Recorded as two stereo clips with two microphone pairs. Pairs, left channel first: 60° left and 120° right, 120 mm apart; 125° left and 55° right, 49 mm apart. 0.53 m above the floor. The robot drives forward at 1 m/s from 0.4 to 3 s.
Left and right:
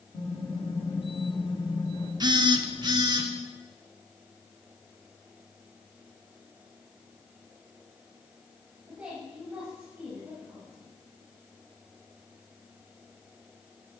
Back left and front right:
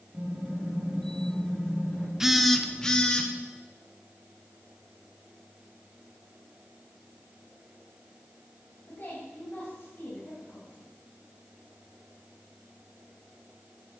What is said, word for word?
Okay, you must speed it up, of course.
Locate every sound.
0.1 s typing on a keyboard: 10° left, 3.5 m; by 2.1 s 15° left, 1.9 m
2.2 s a phone buzzing: 130° right, 0.6 m; by 3.3 s 165° right, 1.2 m
8.9 s a woman speaking: 160° left, 3.5 m